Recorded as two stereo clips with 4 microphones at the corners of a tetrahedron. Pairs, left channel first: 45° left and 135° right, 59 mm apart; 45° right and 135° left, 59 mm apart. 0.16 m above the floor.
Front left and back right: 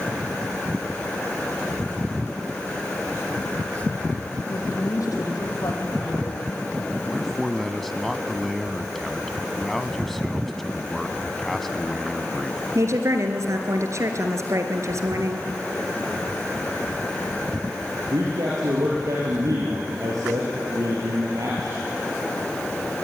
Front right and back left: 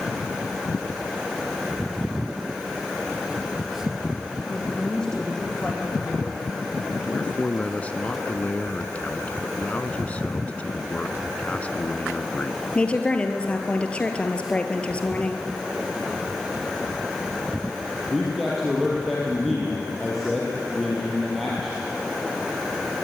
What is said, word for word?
Before let us not delay our attempt, rouse yourselves to the work of casting away your grief. Major Vernon was not going to church on this bright winter's morning. We've got to work that in me, I said, in the act.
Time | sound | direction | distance
4.5 | a woman speaking | 35° left | 6.5 m
7.1 | a man speaking | 40° right | 1.1 m
12.8 | a woman speaking | 115° right | 2.5 m
18.1 | a man speaking | 135° right | 4.5 m